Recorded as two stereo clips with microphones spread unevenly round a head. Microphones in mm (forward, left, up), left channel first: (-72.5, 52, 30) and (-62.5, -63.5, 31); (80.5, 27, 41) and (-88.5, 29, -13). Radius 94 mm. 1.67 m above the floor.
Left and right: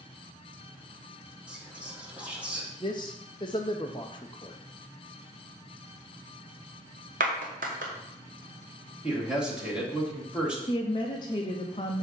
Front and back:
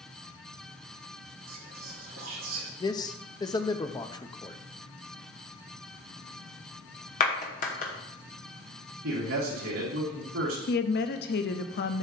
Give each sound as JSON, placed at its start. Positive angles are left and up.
{"t": 1.5, "sound": "whispering", "azimuth_deg": -165, "distance_m": 3.0}
{"t": 2.8, "sound": "a man speaking", "azimuth_deg": 40, "distance_m": 0.5}
{"t": 7.2, "sound": "a clap", "azimuth_deg": -40, "distance_m": 1.1}
{"t": 9.0, "sound": "a man speaking", "azimuth_deg": -165, "distance_m": 2.5}
{"t": 10.7, "sound": "a woman speaking", "azimuth_deg": 30, "distance_m": 0.7}